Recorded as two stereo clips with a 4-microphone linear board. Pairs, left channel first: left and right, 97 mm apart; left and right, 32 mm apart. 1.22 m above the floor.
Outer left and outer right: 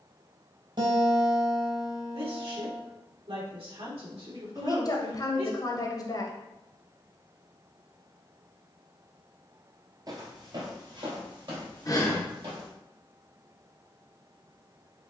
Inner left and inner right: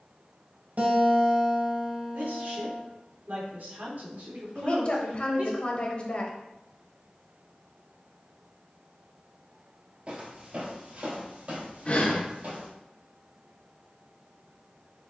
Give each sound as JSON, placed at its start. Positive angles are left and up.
{"t": 0.8, "sound": "a guitar", "side_deg": -55, "distance_m": 1.1}
{"t": 2.1, "sound": "a woman speaking", "side_deg": -75, "distance_m": 2.0}
{"t": 4.5, "sound": "a woman speaking", "side_deg": 40, "distance_m": 0.8}
{"t": 10.1, "sound": "footsteps", "side_deg": -40, "distance_m": 1.5}
{"t": 11.8, "sound": "breathing", "side_deg": 40, "distance_m": 0.9}